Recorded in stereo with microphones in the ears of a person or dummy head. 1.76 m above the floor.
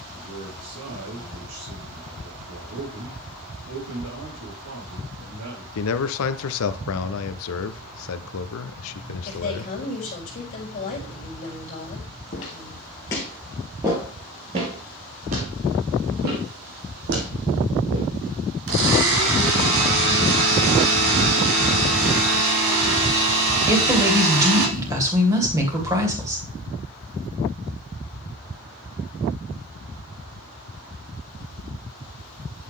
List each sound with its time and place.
0.1 s a man speaking: 80° right, 4.5 m
5.8 s a man speaking: 80° left, 0.6 m
9.2 s a woman speaking: 40° left (ahead or behind), 4 m
12.3 s footsteps: 25° left (ahead or behind), 1.9 m; by 19.0 s 60° right (ahead or behind), 4.5 m
18.7 s a blender: 60° right (ahead or behind), 3 m
23.7 s a woman speaking: 20° right (ahead or behind), 3 m